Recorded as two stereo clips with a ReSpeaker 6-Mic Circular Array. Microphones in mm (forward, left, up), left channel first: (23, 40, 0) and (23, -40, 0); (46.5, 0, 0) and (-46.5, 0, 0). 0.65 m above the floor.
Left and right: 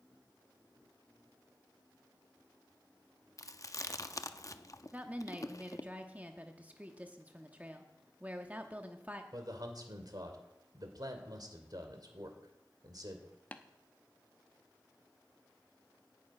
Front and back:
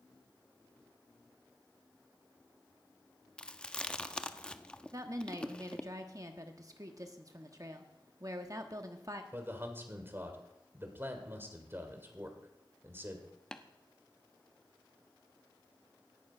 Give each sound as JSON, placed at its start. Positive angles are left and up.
{"t": 3.4, "sound": "chewing", "azimuth_deg": 75, "distance_m": 0.6}
{"t": 4.9, "sound": "a woman speaking", "azimuth_deg": -150, "distance_m": 0.9}
{"t": 9.3, "sound": "a man speaking", "azimuth_deg": -115, "distance_m": 2.0}
{"t": 13.5, "sound": "tapping", "azimuth_deg": 65, "distance_m": 0.7}